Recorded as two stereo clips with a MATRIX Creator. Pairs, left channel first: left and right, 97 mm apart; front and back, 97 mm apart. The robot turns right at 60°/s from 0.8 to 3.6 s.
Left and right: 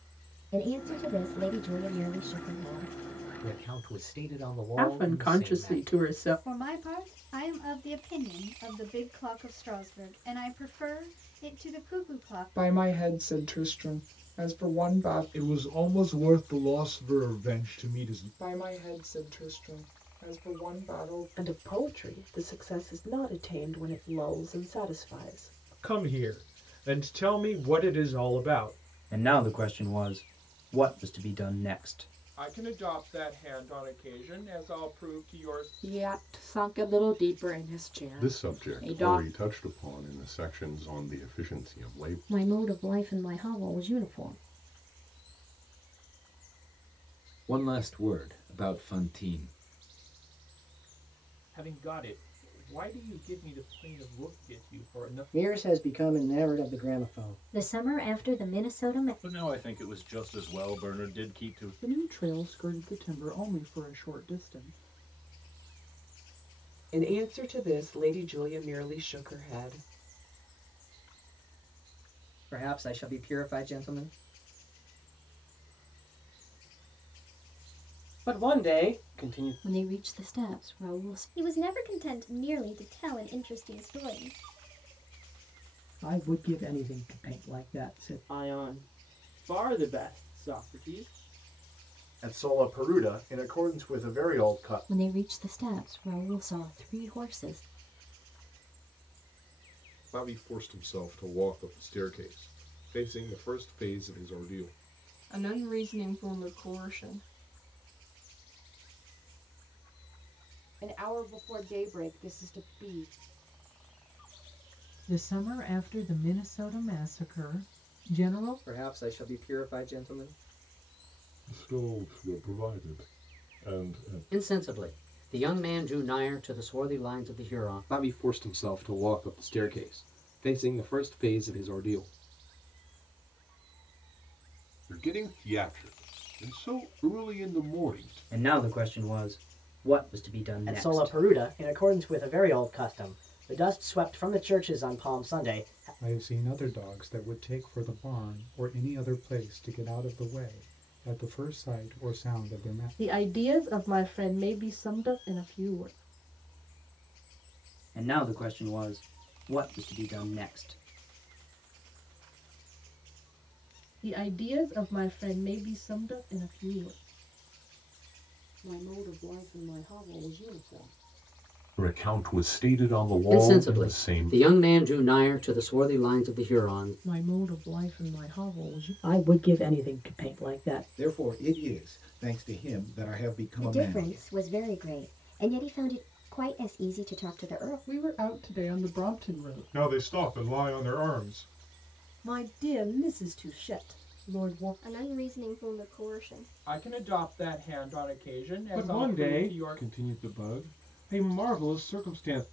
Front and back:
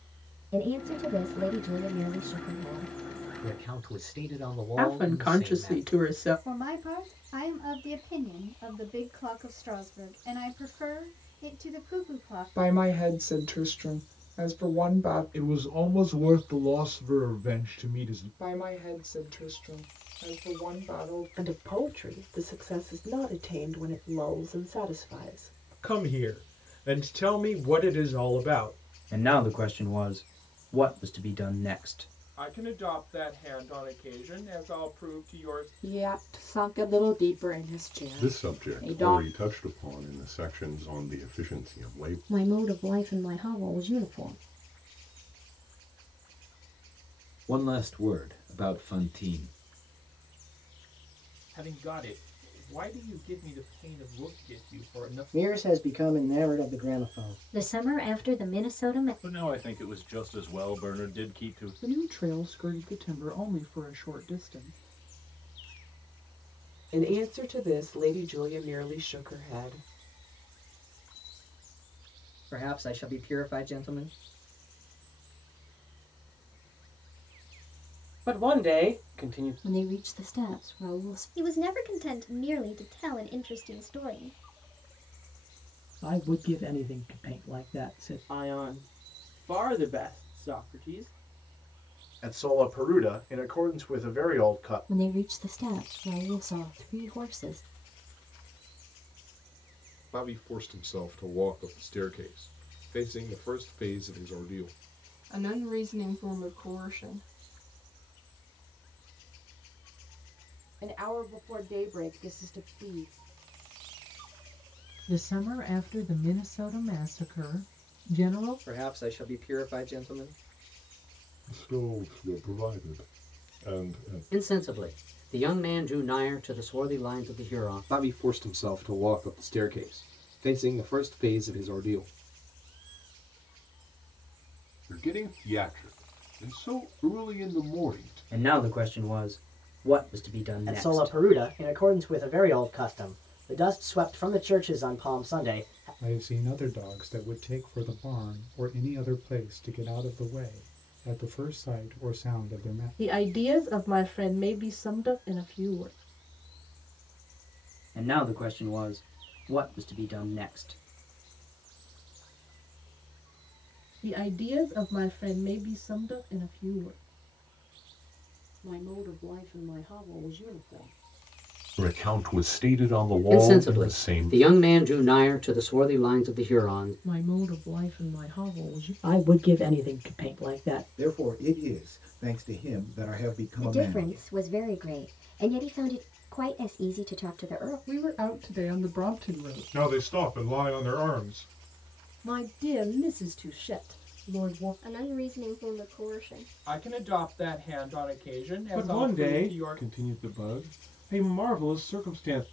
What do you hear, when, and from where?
0.5 s a woman speaking: 135° left, 1.5 m; by 2.9 s 100° right, 1.5 m
3.4 s a man speaking: 80° left, 1.9 m; by 5.8 s 90° left, 1.9 m
4.8 s a woman speaking: 105° left, 1.4 m
6.5 s a woman speaking: 175° left, 1.6 m
12.6 s a woman speaking: 150° right, 1.5 m
15.3 s a man speaking: 175° right, 1.5 m
18.4 s a woman speaking: 65° left, 1.6 m
21.4 s a woman speaking: 125° left, 1.5 m
25.8 s a woman speaking: 40° right, 1.7 m
29.1 s a man speaking: 30° left, 1.2 m
32.4 s a woman speaking: 25° right, 1.1 m
35.8 s a woman speaking: 5° left, 1.3 m
38.2 s a man speaking: 170° left, 1.9 m
42.3 s a woman speaking: 165° right, 1.9 m
47.5 s a man speaking: 170° left, 1.2 m
51.5 s a man speaking: 65° left, 1.9 m
55.3 s a man speaking: 145° left, 1.4 m
57.5 s a woman speaking: 75° left, 1.8 m
59.2 s a man speaking: 20° left, 1.1 m
61.8 s a woman speaking: 115° left, 1.2 m
66.9 s a woman speaking: 160° right, 1.5 m
72.5 s a man speaking: 30° left, 1.4 m
78.3 s a man speaking: 125° left, 1.3 m
79.6 s a woman speaking: 10° right, 1.2 m
81.4 s a woman speaking: 80° left, 1.2 m
86.0 s a man speaking: 40° left, 2 m
88.3 s a man speaking: 130° right, 1.3 m
92.2 s a man speaking: 95° right, 1.1 m
94.9 s a woman speaking: 175° right, 1.7 m
100.1 s a man speaking: 50° left, 1.1 m
105.3 s a woman speaking: straight behind, 1.6 m
110.8 s a woman speaking: 145° right, 1.6 m
115.1 s a woman speaking: 40° left, 1.5 m
118.7 s a man speaking: 90° left, 1.3 m
121.5 s a man speaking: 115° right, 1.8 m
124.3 s a man speaking: 15° right, 1.2 m
127.9 s a man speaking: 155° left, 1.7 m
134.9 s a man speaking: 20° left, 1.5 m
138.3 s a man speaking: 150° right, 1.2 m
140.7 s a man speaking: 160° right, 1.6 m
146.0 s a man speaking: 150° left, 1.9 m
153.0 s a woman speaking: 60° right, 1.2 m
157.9 s a man speaking: 160° left, 1.1 m
164.0 s a woman speaking: 160° left, 1.7 m
168.6 s a woman speaking: 100° left, 1.6 m
171.8 s a man speaking: 125° left, 1.3 m
173.3 s a man speaking: 90° left, 1.2 m
177.0 s a woman speaking: 40° left, 1.2 m
179.0 s a man speaking: 140° left, 1.2 m
181.0 s a man speaking: 160° left, 1.2 m
183.6 s a woman speaking: 55° left, 1.6 m
187.9 s a woman speaking: 110° left, 2.0 m
189.7 s a man speaking: 30° left, 1.7 m
192.2 s a woman speaking: 150° right, 1.2 m
194.8 s a woman speaking: 115° right, 1.6 m
196.7 s a woman speaking: 100° left, 1.7 m
198.8 s a man speaking: 45° left, 2.0 m